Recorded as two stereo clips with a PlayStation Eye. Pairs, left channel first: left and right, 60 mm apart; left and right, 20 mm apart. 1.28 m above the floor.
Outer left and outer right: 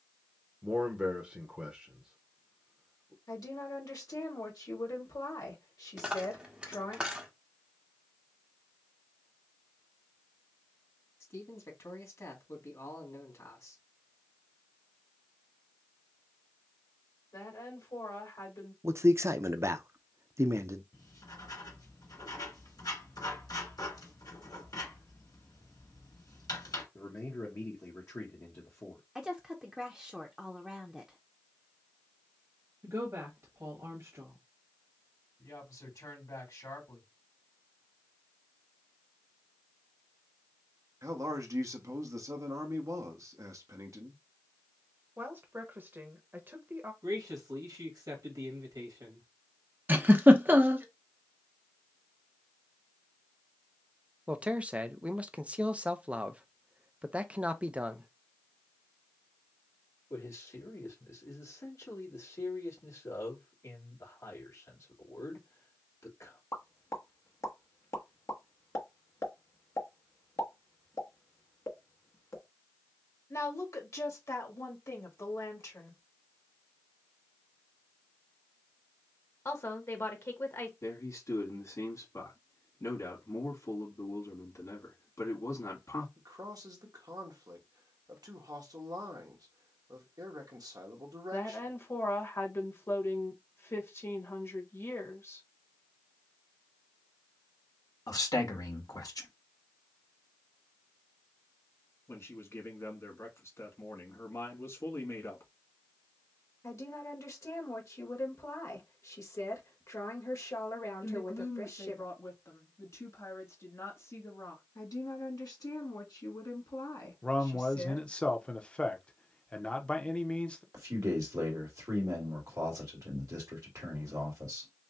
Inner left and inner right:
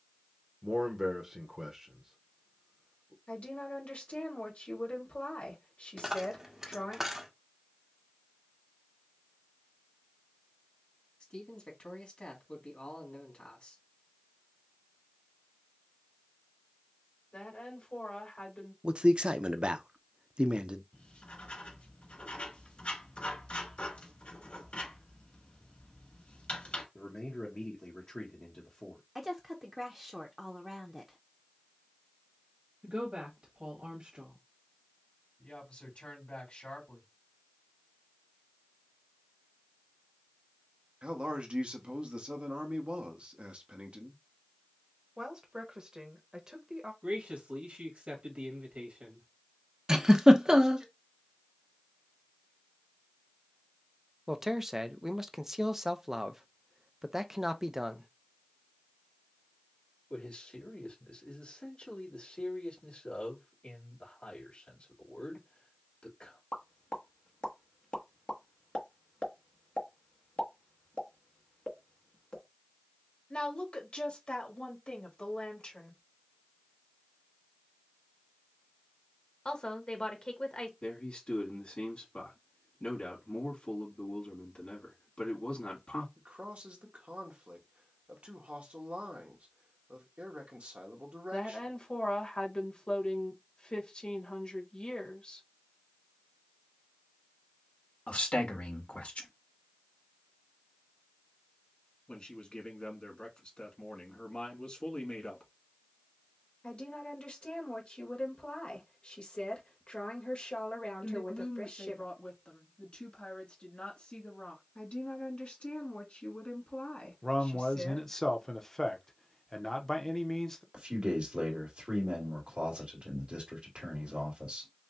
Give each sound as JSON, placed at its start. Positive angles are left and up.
{"t": 0.6, "sound": "a man speaking", "side_deg": -15, "distance_m": 0.8}
{"t": 3.3, "sound": "a woman speaking", "side_deg": 75, "distance_m": 2.0}
{"t": 6.0, "sound": "a dropped coin", "side_deg": -20, "distance_m": 1.0}
{"t": 11.2, "sound": "a man speaking", "side_deg": 50, "distance_m": 2.0}
{"t": 17.3, "sound": "a woman speaking", "side_deg": 75, "distance_m": 3.0}
{"t": 18.8, "sound": "a man speaking", "side_deg": -45, "distance_m": 0.6}
{"t": 20.9, "sound": "writing", "side_deg": 85, "distance_m": 3.0}
{"t": 26.9, "sound": "a man speaking", "side_deg": 45, "distance_m": 1.0}
{"t": 29.1, "sound": "a woman speaking", "side_deg": -5, "distance_m": 0.6}
{"t": 32.8, "sound": "a woman speaking", "side_deg": -50, "distance_m": 1.8}
{"t": 35.4, "sound": "a woman speaking", "side_deg": 65, "distance_m": 3.0}
{"t": 41.0, "sound": "a man speaking", "side_deg": -55, "distance_m": 1.1}
{"t": 45.2, "sound": "a woman speaking", "side_deg": -35, "distance_m": 1.2}
{"t": 47.0, "sound": "a man speaking", "side_deg": -80, "distance_m": 1.8}
{"t": 49.9, "sound": "a giggle", "side_deg": -30, "distance_m": 0.7}
{"t": 54.3, "sound": "a man speaking", "side_deg": -20, "distance_m": 0.5}
{"t": 60.1, "sound": "a man speaking", "side_deg": 60, "distance_m": 2.5}
{"t": 66.5, "sound": "a pop", "side_deg": 55, "distance_m": 1.0}
{"t": 73.3, "sound": "a woman speaking", "side_deg": 60, "distance_m": 2.0}
{"t": 79.5, "sound": "a woman speaking", "side_deg": 50, "distance_m": 1.3}
{"t": 80.8, "sound": "a man speaking", "side_deg": 55, "distance_m": 2.5}
{"t": 86.2, "sound": "a man speaking", "side_deg": -80, "distance_m": 1.4}
{"t": 91.3, "sound": "a woman speaking", "side_deg": 45, "distance_m": 1.3}
{"t": 98.1, "sound": "a man speaking", "side_deg": 85, "distance_m": 1.5}
{"t": 102.1, "sound": "a man speaking", "side_deg": 50, "distance_m": 2.0}
{"t": 106.6, "sound": "a woman speaking", "side_deg": 55, "distance_m": 1.6}
{"t": 111.0, "sound": "a woman speaking", "side_deg": 50, "distance_m": 2.5}
{"t": 114.8, "sound": "a woman speaking", "side_deg": 85, "distance_m": 2.0}
{"t": 117.2, "sound": "a man speaking", "side_deg": 20, "distance_m": 0.7}
{"t": 120.7, "sound": "a man speaking", "side_deg": -65, "distance_m": 2.0}